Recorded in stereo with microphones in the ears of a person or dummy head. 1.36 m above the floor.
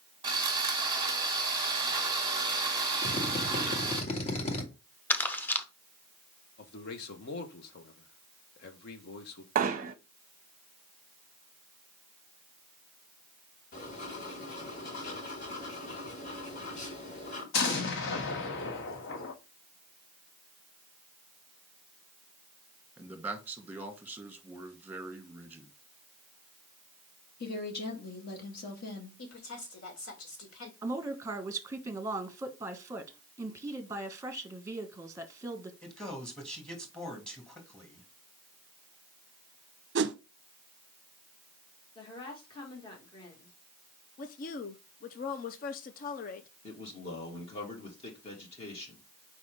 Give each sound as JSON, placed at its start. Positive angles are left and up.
{"t": 0.2, "sound": "sawing", "side_deg": -30, "distance_m": 0.9}
{"t": 3.0, "sound": "a drill", "side_deg": 45, "distance_m": 1.7}
{"t": 5.1, "sound": "crumpling", "side_deg": 15, "distance_m": 1.0}
{"t": 6.6, "sound": "a man speaking", "side_deg": 65, "distance_m": 1.5}
{"t": 9.6, "sound": "hammering", "side_deg": -50, "distance_m": 0.6}
{"t": 13.7, "sound": "writing", "side_deg": 65, "distance_m": 4.5}
{"t": 17.5, "sound": "an explosion", "side_deg": 65, "distance_m": 1.5}
{"t": 23.0, "sound": "a man speaking", "side_deg": 0, "distance_m": 1.9}
{"t": 27.4, "sound": "a woman speaking", "side_deg": 65, "distance_m": 2.5}
{"t": 29.2, "sound": "a woman speaking", "side_deg": 70, "distance_m": 2.5}
{"t": 30.8, "sound": "a woman speaking", "side_deg": -10, "distance_m": 1.3}
{"t": 35.8, "sound": "a man speaking", "side_deg": 10, "distance_m": 2.5}
{"t": 40.0, "sound": "a whoosh", "side_deg": -60, "distance_m": 0.6}
{"t": 42.0, "sound": "a woman speaking", "side_deg": 35, "distance_m": 1.6}
{"t": 44.2, "sound": "a woman speaking", "side_deg": 50, "distance_m": 0.6}
{"t": 46.6, "sound": "a man speaking", "side_deg": 40, "distance_m": 2.5}